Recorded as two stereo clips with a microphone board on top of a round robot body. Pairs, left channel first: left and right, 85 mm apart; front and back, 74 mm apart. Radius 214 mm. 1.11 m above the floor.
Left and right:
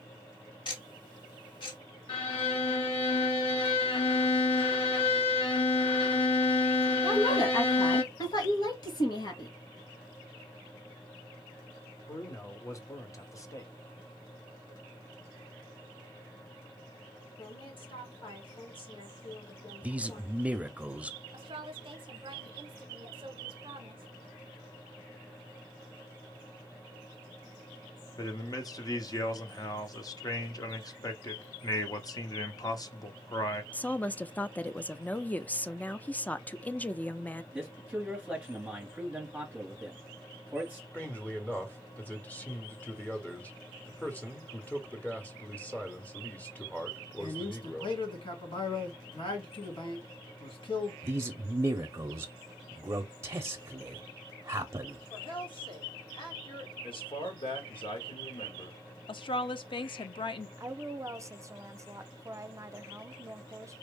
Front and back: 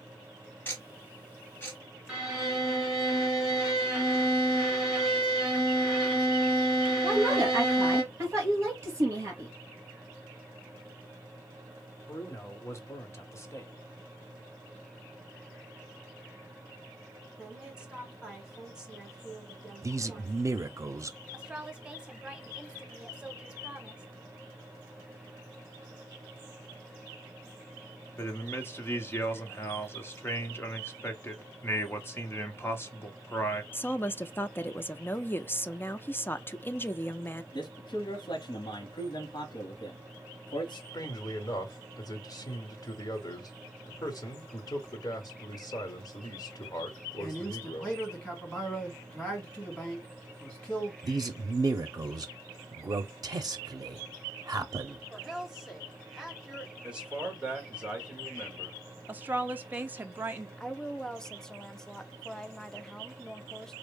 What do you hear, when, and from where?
0.7 s ticking: 65° left, 0.7 m
2.1 s a violin: 95° left, 1.6 m
7.0 s a woman speaking: 125° left, 2 m
12.1 s a man speaking: 45° left, 1.2 m
17.4 s a woman speaking: 100° left, 1.8 m
19.8 s a man speaking: 160° right, 0.7 m
21.3 s a woman speaking: 105° right, 0.6 m
28.2 s a man speaking: 55° left, 1.1 m
33.7 s a woman speaking: 35° left, 0.6 m
37.5 s a man speaking: 15° right, 0.9 m
40.9 s a man speaking: 20° left, 1.1 m
47.2 s a man speaking: 80° left, 2 m
51.0 s a man speaking: 145° right, 0.5 m
55.1 s a woman speaking: 90° left, 1.7 m
56.8 s a man speaking: 100° left, 1.4 m
59.1 s a woman speaking: 115° left, 0.5 m
60.6 s a woman speaking: 80° right, 0.7 m